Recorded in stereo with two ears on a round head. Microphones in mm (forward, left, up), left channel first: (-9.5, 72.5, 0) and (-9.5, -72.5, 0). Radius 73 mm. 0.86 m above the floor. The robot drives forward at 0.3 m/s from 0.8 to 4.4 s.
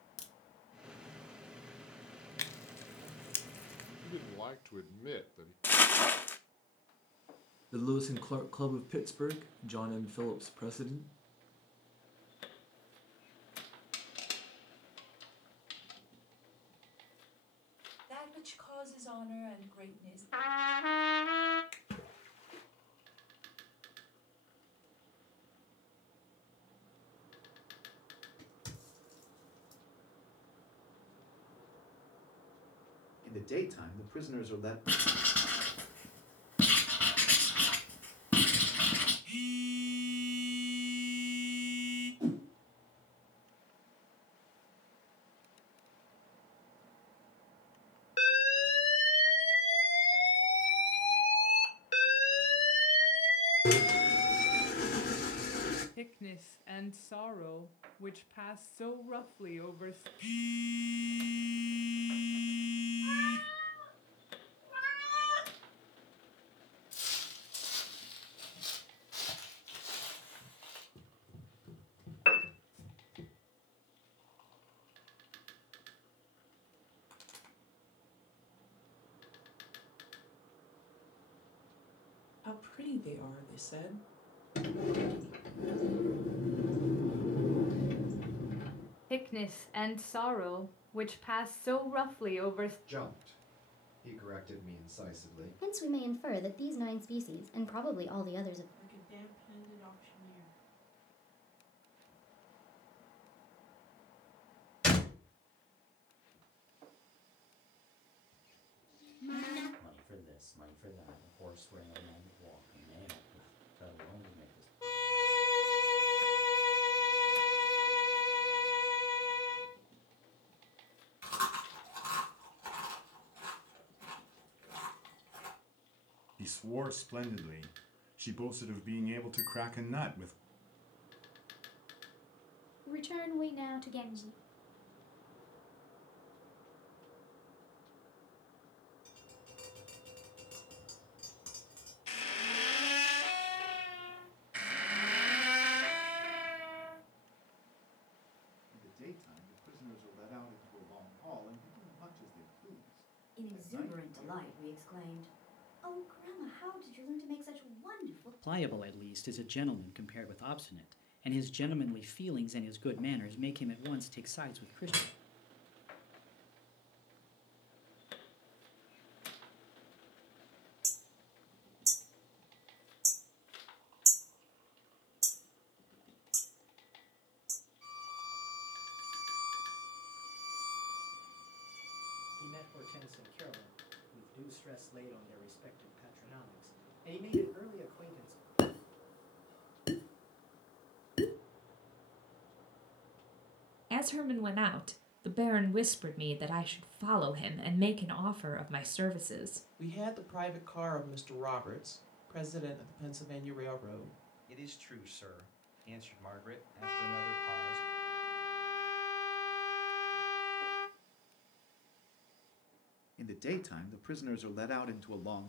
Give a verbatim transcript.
He didn't like to admit that he... The Lewis and Clark Club of Pittsburgh, John M. Phillips, president. That which causes honor and greatness. In the daytime, the prisoners are let... Sickness and sorrow, which pass so roughly over... How pretty they are, they said. Sickness and sorrow, which pass so roughly over... Jumped, he corrected me incisively. Hence we may infer that these nine species, and probably all the others of... Like a damp-handed auctioneer. Money for this, money for that, a horse ran around the walk, a man that alone to make this... He swore splendidly. She boasted of being able to crack a nut with... Return we now to Genji. In the daytime, the prisoners are let out into a long hall and can do much as they please. In exuberant delight, we exclaimed, "Oh, Grandma, how did you learn to make such wonderful..." Pliable, at least, is a gentleman compared with obstinate, and his gentlemanly feelings and his good manners make him at once take sides with Christian. He met Hortense and Carolyn, with due stress laid on their respective patronymics, and he made an early acquaintance. As Herman went out, the Baron whispered me that I should follow him and make an offer of my services. We had the private car of Mister Roberts, president of the Pennsylvania Railroad. It is true, sir, answered Margaret after another pause. In the daytime, the prisoners are let out into a long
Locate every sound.
0.2 s a crack: 45° left (ahead or behind), 1.3 m
2.4 s tearing paper: 15° left (ahead or behind), 0.6 m; by 3.9 s 10° left (ahead or behind), 0.8 m
4.0 s a man speaking: 25° left (ahead or behind), 0.7 m
5.6 s crumpling: 15° left (ahead or behind), 0.5 m
7.7 s a man speaking: 5° left (ahead or behind), 1.3 m
13.9 s crushing: 80° left, 1.2 m
18.1 s a woman speaking: centre (ahead or behind), 5.5 m
20.3 s a trumpet: 80° left, 1.0 m
21.7 s a splash: 40° left (ahead or behind), 1.2 m
28.4 s a crack: 30° left (ahead or behind), 3.5 m
33.2 s a man speaking: 70° left (ahead or behind), 2.5 m
34.9 s writing: 10° left (ahead or behind), 1.6 m
39.2 s a phone buzzing: centre (ahead or behind), 3.5 m
42.2 s a whoosh: 25° right (ahead or behind), 3 m
48.2 s an alarm: 40° left (ahead or behind), 2 m
53.6 s a drill: 60° left (ahead or behind), 1.1 m
56.0 s a woman speaking: 50° left (ahead or behind), 0.7 m
60.2 s a phone buzzing: 75° left (ahead or behind), 1.0 m
63.0 s a cat meowing: 30° left (ahead or behind), 3.5 m
66.9 s footsteps: 50° left (ahead or behind), 2 m; by 70.8 s 10° left (ahead or behind), 3 m
71.0 s running footsteps: 20° left (ahead or behind), 2 m; by 73.2 s 50° left (ahead or behind), 2.5 m
72.2 s a piano: 45° left (ahead or behind), 1.8 m
77.1 s a pop: 15° left (ahead or behind), 4.5 m
82.4 s a woman speaking: 40° left (ahead or behind), 1.8 m
84.5 s a sliding door: 50° left (ahead or behind), 1.5 m
89.1 s a woman speaking: 10° left (ahead or behind), 1.0 m
92.9 s a man speaking: centre (ahead or behind), 3.5 m
95.6 s a woman speaking: 20° left (ahead or behind), 1.0 m
98.8 s a woman speaking: 5° right (ahead or behind), 5 m
104.8 s a door slam: 5° left (ahead or behind), 4 m
108.3 s a cupboard door: 60° left (ahead or behind), 1.7 m
109.8 s a man speaking: 5° right (ahead or behind), 3.5 m
114.8 s a violin: 20° left (ahead or behind), 0.8 m
121.2 s chewing: 15° right (ahead or behind), 4.5 m
126.4 s a man speaking: 15° right (ahead or behind), 0.9 m
129.4 s a bell: 70° left (ahead or behind), 1.3 m
132.9 s a woman speaking: 30° left (ahead or behind), 2 m
139.1 s tapping: 10° left (ahead or behind), 3.5 m
142.1 s a squeak: 35° left (ahead or behind), 0.8 m
144.5 s a squeak: 10° right (ahead or behind), 0.8 m
148.7 s a man speaking: 5° right (ahead or behind), 4.5 m
153.4 s a woman speaking: 5° left (ahead or behind), 5 m
158.4 s a man speaking: 55° left (ahead or behind), 0.6 m
164.9 s dripping: 15° right (ahead or behind), 3 m
170.8 s hammering: 20° right (ahead or behind), 1.3 m
177.8 s a violin: 5° right (ahead or behind), 3.5 m
182.4 s a man speaking: 10° right (ahead or behind), 5 m
187.3 s a pop: 30° left (ahead or behind), 0.7 m
193.9 s a woman speaking: 35° right (ahead or behind), 0.9 m
199.8 s a woman speaking: 5° left (ahead or behind), 2 m
204.5 s a man speaking: 5° right (ahead or behind), 1.8 m
206.8 s a trumpet: 20° left (ahead or behind), 0.7 m
213.2 s a man speaking: 70° left (ahead or behind), 0.9 m